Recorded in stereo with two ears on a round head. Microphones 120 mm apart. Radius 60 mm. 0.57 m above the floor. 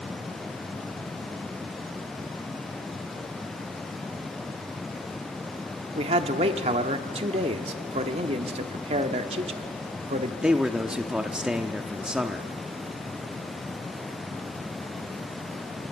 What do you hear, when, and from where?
6.0 s a man speaking: 45° right (ahead or behind), 1.1 m
10.4 s a man speaking: 5° right (ahead or behind), 0.6 m